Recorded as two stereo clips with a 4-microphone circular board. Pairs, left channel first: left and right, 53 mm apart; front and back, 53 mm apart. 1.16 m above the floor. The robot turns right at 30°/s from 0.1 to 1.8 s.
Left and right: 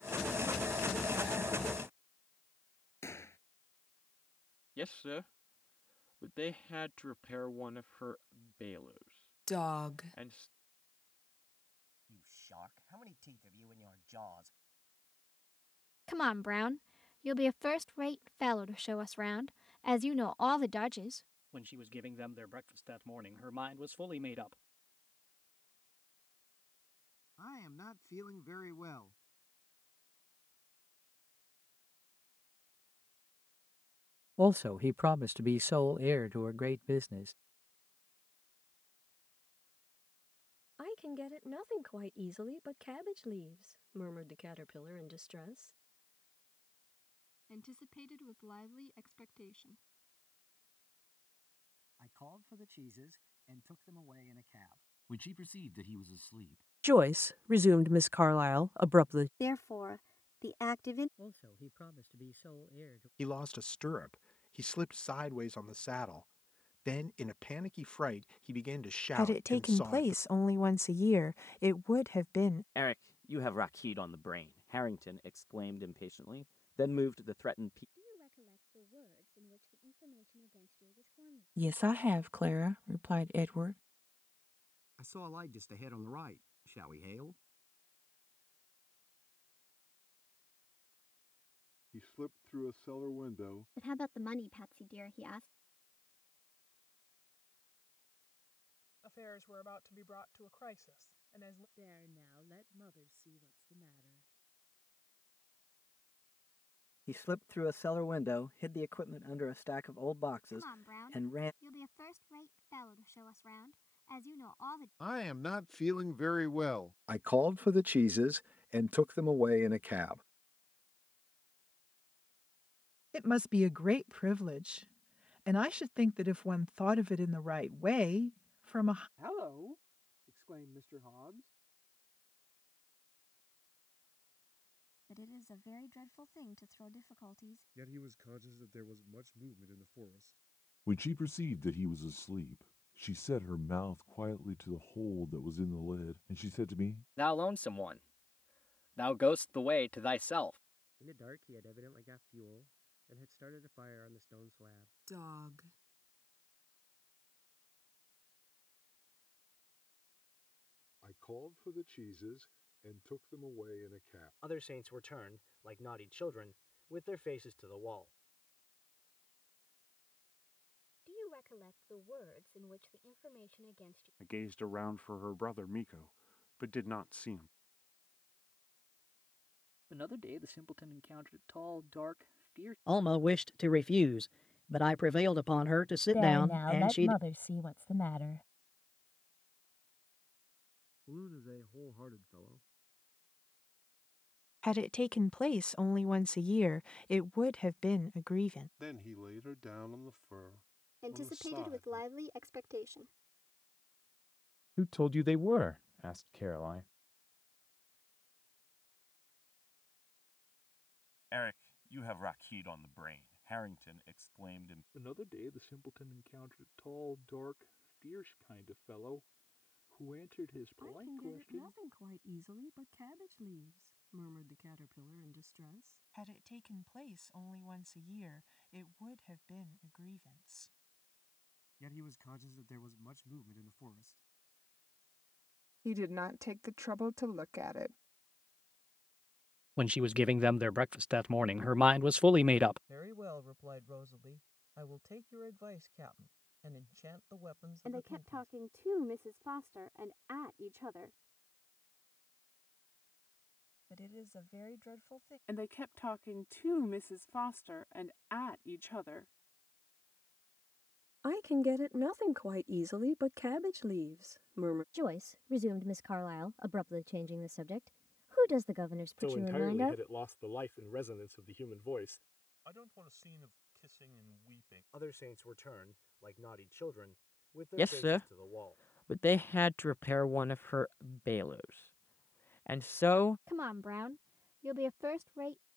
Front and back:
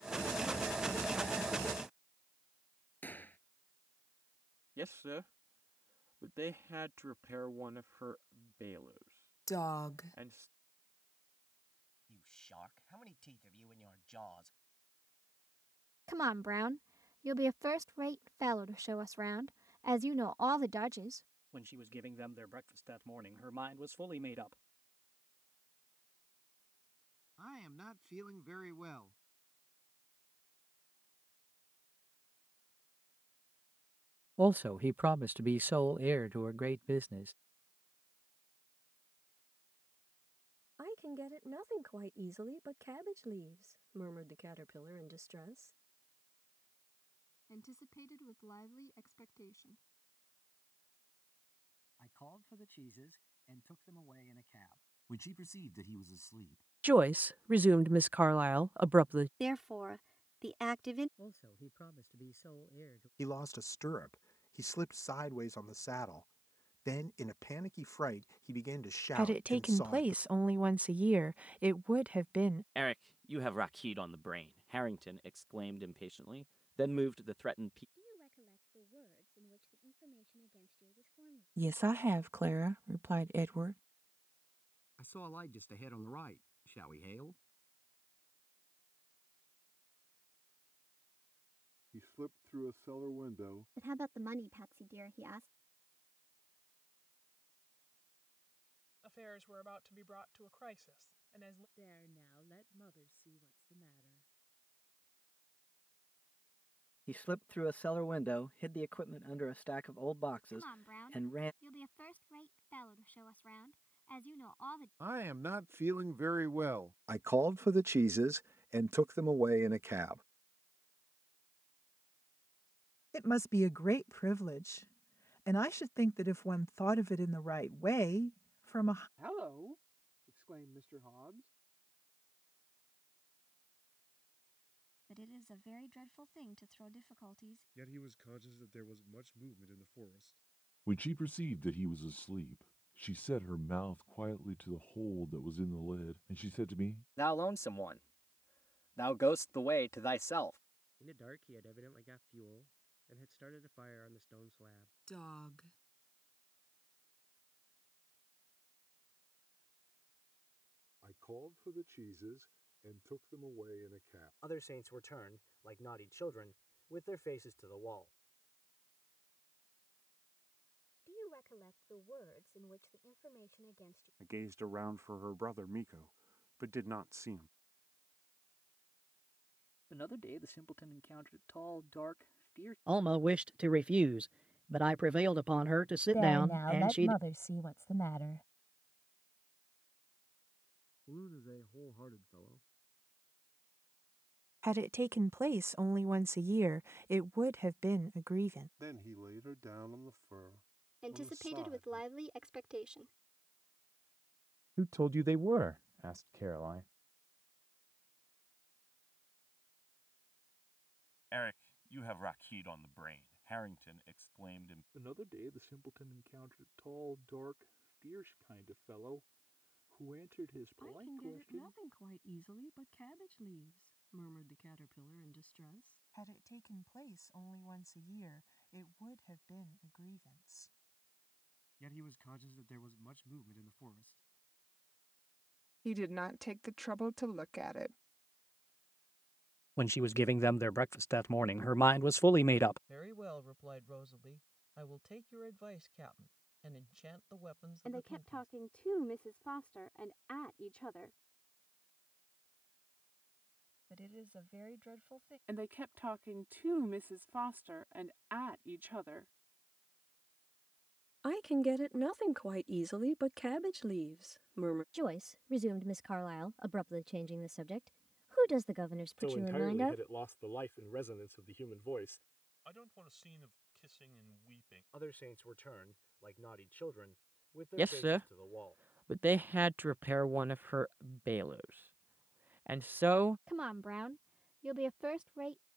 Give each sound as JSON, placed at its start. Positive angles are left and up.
{"t": 3.0, "sound": "a gunshot", "azimuth_deg": 60}
{"t": 4.8, "sound": "a man speaking", "azimuth_deg": 155}
{"t": 9.5, "sound": "a woman speaking", "azimuth_deg": 10}
{"t": 12.1, "sound": "a man speaking", "azimuth_deg": -75}
{"t": 16.1, "sound": "a woman speaking", "azimuth_deg": 175}
{"t": 21.5, "sound": "a man speaking", "azimuth_deg": -145}
{"t": 27.4, "sound": "a man speaking", "azimuth_deg": 100}
{"t": 34.4, "sound": "a man speaking", "azimuth_deg": -130}
{"t": 40.8, "sound": "a woman speaking", "azimuth_deg": -165}
{"t": 47.5, "sound": "a woman speaking", "azimuth_deg": 15}
{"t": 52.0, "sound": "a man speaking", "azimuth_deg": -50}
{"t": 55.1, "sound": "a man speaking", "azimuth_deg": 30}
{"t": 56.8, "sound": "a woman speaking", "azimuth_deg": -125}
{"t": 59.4, "sound": "a woman speaking", "azimuth_deg": 100}
{"t": 61.2, "sound": "a man speaking", "azimuth_deg": 35}
{"t": 63.2, "sound": "a man speaking", "azimuth_deg": 20}
{"t": 69.2, "sound": "a woman speaking", "azimuth_deg": 120}
{"t": 72.8, "sound": "a man speaking", "azimuth_deg": 95}
{"t": 78.0, "sound": "a woman speaking", "azimuth_deg": -100}
{"t": 81.6, "sound": "a woman speaking", "azimuth_deg": -140}
{"t": 85.0, "sound": "a man speaking", "azimuth_deg": -50}
{"t": 91.9, "sound": "a man speaking", "azimuth_deg": 155}
{"t": 93.8, "sound": "a woman speaking", "azimuth_deg": 155}
{"t": 99.0, "sound": "a woman speaking", "azimuth_deg": 95}
{"t": 101.8, "sound": "a woman speaking", "azimuth_deg": -50}
{"t": 107.1, "sound": "a man speaking", "azimuth_deg": 60}
{"t": 110.5, "sound": "a woman speaking", "azimuth_deg": 60}
{"t": 115.0, "sound": "a man speaking", "azimuth_deg": 170}
{"t": 117.1, "sound": "a man speaking", "azimuth_deg": -145}
{"t": 123.1, "sound": "a woman speaking", "azimuth_deg": -20}
{"t": 129.2, "sound": "a woman speaking", "azimuth_deg": -120}
{"t": 135.1, "sound": "a woman speaking", "azimuth_deg": 80}
{"t": 137.8, "sound": "a man speaking", "azimuth_deg": -90}
{"t": 140.9, "sound": "a man speaking", "azimuth_deg": 60}
{"t": 147.2, "sound": "a man speaking", "azimuth_deg": 30}
{"t": 151.0, "sound": "a man speaking", "azimuth_deg": -95}
{"t": 155.1, "sound": "a woman speaking", "azimuth_deg": -75}
{"t": 161.0, "sound": "a man speaking", "azimuth_deg": 155}
{"t": 164.4, "sound": "a man speaking", "azimuth_deg": 20}
{"t": 171.1, "sound": "a woman speaking", "azimuth_deg": 30}
{"t": 174.2, "sound": "a man speaking", "azimuth_deg": 155}
{"t": 179.9, "sound": "a man speaking", "azimuth_deg": -40}
{"t": 182.9, "sound": "a man speaking", "azimuth_deg": 145}
{"t": 186.1, "sound": "a woman speaking", "azimuth_deg": 35}
{"t": 191.1, "sound": "a man speaking", "azimuth_deg": 5}
{"t": 194.6, "sound": "a woman speaking", "azimuth_deg": 155}
{"t": 198.8, "sound": "a man speaking", "azimuth_deg": -165}
{"t": 201.0, "sound": "a woman speaking", "azimuth_deg": -105}
{"t": 204.8, "sound": "a man speaking", "azimuth_deg": 180}
{"t": 211.3, "sound": "a man speaking", "azimuth_deg": 50}
{"t": 214.9, "sound": "a man speaking", "azimuth_deg": 145}
{"t": 220.8, "sound": "a woman speaking", "azimuth_deg": -60}
{"t": 226.1, "sound": "a woman speaking", "azimuth_deg": 5}
{"t": 231.8, "sound": "a man speaking", "azimuth_deg": 60}
{"t": 235.8, "sound": "a woman speaking", "azimuth_deg": -85}
{"t": 239.8, "sound": "a man speaking", "azimuth_deg": -25}
{"t": 242.9, "sound": "a woman speaking", "azimuth_deg": -100}
{"t": 247.8, "sound": "a woman speaking", "azimuth_deg": -65}
{"t": 253.9, "sound": "a woman speaking", "azimuth_deg": 120}
{"t": 255.5, "sound": "a woman speaking", "azimuth_deg": 130}
{"t": 261.2, "sound": "a woman speaking", "azimuth_deg": -90}
{"t": 264.9, "sound": "a woman speaking", "azimuth_deg": -95}
{"t": 269.2, "sound": "a man speaking", "azimuth_deg": 45}
{"t": 272.6, "sound": "a man speaking", "azimuth_deg": -95}
{"t": 274.9, "sound": "a man speaking", "azimuth_deg": 60}
{"t": 277.8, "sound": "a man speaking", "azimuth_deg": 130}
{"t": 283.5, "sound": "a woman speaking", "azimuth_deg": -115}